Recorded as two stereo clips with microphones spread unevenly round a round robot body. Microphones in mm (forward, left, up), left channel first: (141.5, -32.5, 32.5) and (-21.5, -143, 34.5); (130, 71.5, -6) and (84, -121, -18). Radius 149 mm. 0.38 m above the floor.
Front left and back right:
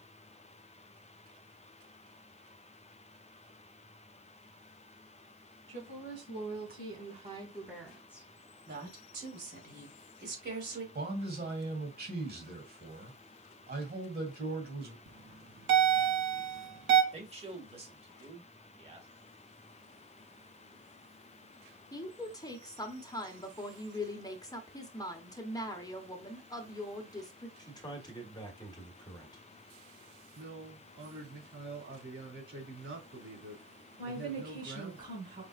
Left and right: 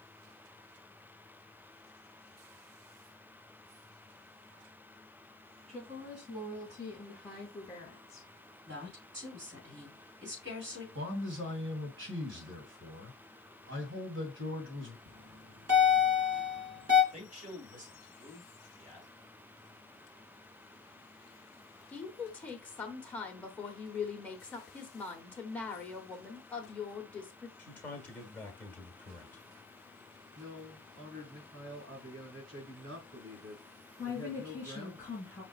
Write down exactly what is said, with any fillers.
Chivalrous loyalty and high forbearance. That, too, said he, is scarcely... Fond as I am of cheese, therefore, I hold that George was... Think she'll listen to you? Yeah. He will take some time before he really makes up his mind to marry a woman of your district. She tried to get back into the current. No, honored Mikhail Avianovich, I do not believe it. My vindication will come, how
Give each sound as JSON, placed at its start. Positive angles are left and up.
{"t": 5.7, "sound": "a woman speaking", "azimuth_deg": -165, "distance_m": 2.0}
{"t": 8.7, "sound": "a woman speaking", "azimuth_deg": -130, "distance_m": 2.5}
{"t": 10.9, "sound": "a man speaking", "azimuth_deg": -115, "distance_m": 2.5}
{"t": 15.1, "sound": "a bell", "azimuth_deg": -125, "distance_m": 1.3}
{"t": 17.1, "sound": "a man speaking", "azimuth_deg": -105, "distance_m": 1.7}
{"t": 21.9, "sound": "a woman speaking", "azimuth_deg": -5, "distance_m": 1.0}
{"t": 27.6, "sound": "a man speaking", "azimuth_deg": 0, "distance_m": 1.5}
{"t": 30.4, "sound": "a man speaking", "azimuth_deg": -140, "distance_m": 3.0}
{"t": 34.0, "sound": "a woman speaking", "azimuth_deg": 180, "distance_m": 1.3}